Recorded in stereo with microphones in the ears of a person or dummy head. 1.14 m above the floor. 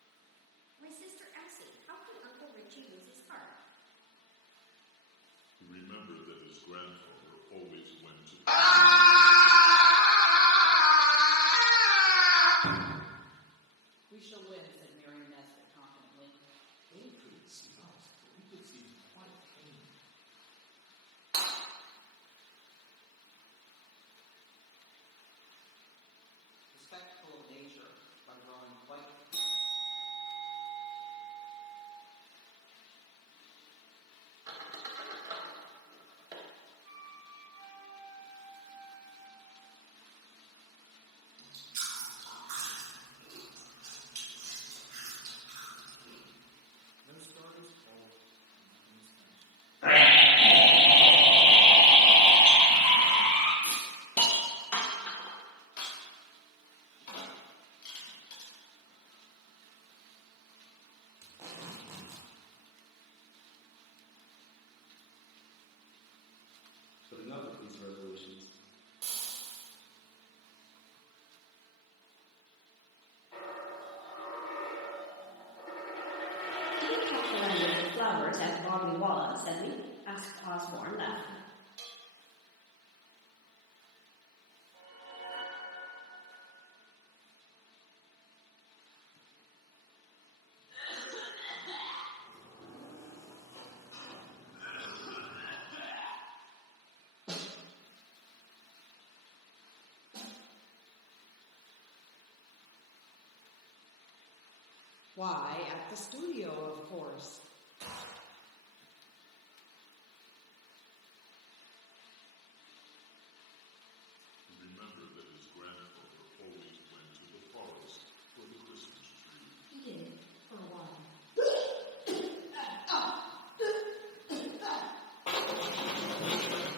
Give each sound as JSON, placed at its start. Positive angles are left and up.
{"t": 0.8, "sound": "a woman speaking", "side_deg": -50, "distance_m": 0.6}
{"t": 5.6, "sound": "a man speaking", "side_deg": 55, "distance_m": 0.6}
{"t": 8.5, "sound": "a scream", "side_deg": 50, "distance_m": 0.8}
{"t": 12.6, "sound": "a cupboard door", "side_deg": -40, "distance_m": 0.6}
{"t": 14.1, "sound": "a woman speaking", "side_deg": 0, "distance_m": 0.6}
{"t": 16.9, "sound": "a man speaking", "side_deg": 5, "distance_m": 1.3}
{"t": 21.3, "sound": "breaking glass", "side_deg": -40, "distance_m": 1.6}
{"t": 26.7, "sound": "a man speaking", "side_deg": 40, "distance_m": 0.8}
{"t": 29.3, "sound": "a bell", "side_deg": 55, "distance_m": 2.0}
{"t": 34.5, "sound": "a squeak", "side_deg": -20, "distance_m": 0.7}
{"t": 36.8, "sound": "a flute", "side_deg": -20, "distance_m": 1.5}
{"t": 41.4, "sound": "chewing", "side_deg": -45, "distance_m": 1.3}
{"t": 47.0, "sound": "a man speaking", "side_deg": -35, "distance_m": 0.8}
{"t": 49.8, "sound": "a scream", "side_deg": 65, "distance_m": 1.5}
{"t": 53.6, "sound": "a hiss", "side_deg": 10, "distance_m": 0.7}
{"t": 55.8, "sound": "a crack", "side_deg": 50, "distance_m": 1.1}
{"t": 61.2, "sound": "tape being pulled", "side_deg": -5, "distance_m": 0.6}
{"t": 67.1, "sound": "a man speaking", "side_deg": 30, "distance_m": 0.7}
{"t": 69.0, "sound": "frying", "side_deg": -30, "distance_m": 0.6}
{"t": 73.3, "sound": "a dropped coin", "side_deg": 25, "distance_m": 1.5}
{"t": 76.8, "sound": "a woman speaking", "side_deg": 40, "distance_m": 0.6}
{"t": 81.8, "sound": "a bell", "side_deg": -55, "distance_m": 1.0}
{"t": 84.7, "sound": "a whoosh", "side_deg": -45, "distance_m": 1.8}
{"t": 90.7, "sound": "a cough", "side_deg": 25, "distance_m": 0.8}
{"t": 92.2, "sound": "a sliding door", "side_deg": 15, "distance_m": 0.6}
{"t": 94.5, "sound": "a cough", "side_deg": 40, "distance_m": 0.5}
{"t": 97.3, "sound": "a snare drum", "side_deg": 0, "distance_m": 0.7}
{"t": 100.1, "sound": "a snare drum", "side_deg": -50, "distance_m": 1.6}
{"t": 105.2, "sound": "a woman speaking", "side_deg": 35, "distance_m": 0.5}
{"t": 107.8, "sound": "a gunshot", "side_deg": -65, "distance_m": 1.9}
{"t": 114.5, "sound": "a man speaking", "side_deg": 75, "distance_m": 0.6}
{"t": 119.7, "sound": "a woman speaking", "side_deg": 70, "distance_m": 1.1}
{"t": 121.4, "sound": "a shout", "side_deg": 60, "distance_m": 1.7}
{"t": 125.3, "sound": "writing", "side_deg": 45, "distance_m": 0.6}